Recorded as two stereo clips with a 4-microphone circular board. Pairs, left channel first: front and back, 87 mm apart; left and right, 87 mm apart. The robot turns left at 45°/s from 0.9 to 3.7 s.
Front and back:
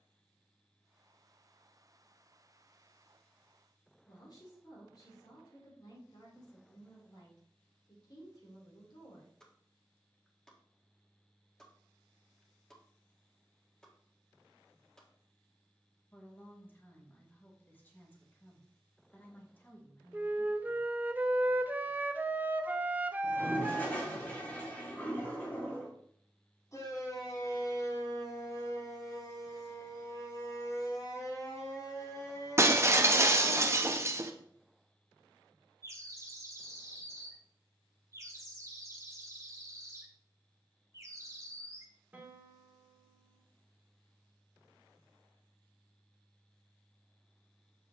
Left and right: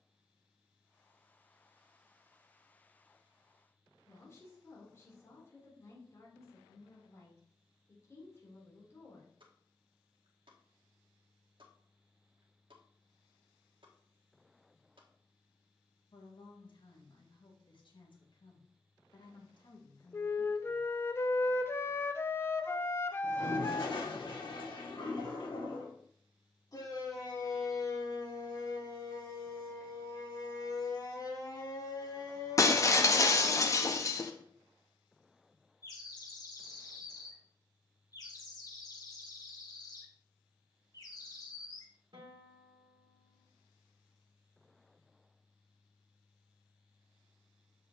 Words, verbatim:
While she spoke, she saw through the blank darkness a glimmer of light. It came through a little door. For a long time I've hoped this chance would come, that I might tell you how you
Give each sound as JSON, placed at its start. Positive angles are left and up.
{"t": 4.1, "sound": "a woman speaking", "azimuth_deg": 30, "distance_m": 3.5}
{"t": 9.4, "sound": "a pop", "azimuth_deg": -85, "distance_m": 1.4}
{"t": 16.1, "sound": "a woman speaking", "azimuth_deg": 65, "distance_m": 1.8}
{"t": 20.1, "sound": "a flute", "azimuth_deg": 130, "distance_m": 0.6}
{"t": 23.2, "sound": "a toilet flushing", "azimuth_deg": 70, "distance_m": 2.0}
{"t": 26.7, "sound": "a shout", "azimuth_deg": 50, "distance_m": 3.0}
{"t": 32.6, "sound": "breaking glass", "azimuth_deg": 130, "distance_m": 0.7}
{"t": 35.8, "sound": "a bird", "azimuth_deg": 125, "distance_m": 1.9}
{"t": 42.1, "sound": "a guitar", "azimuth_deg": -110, "distance_m": 1.7}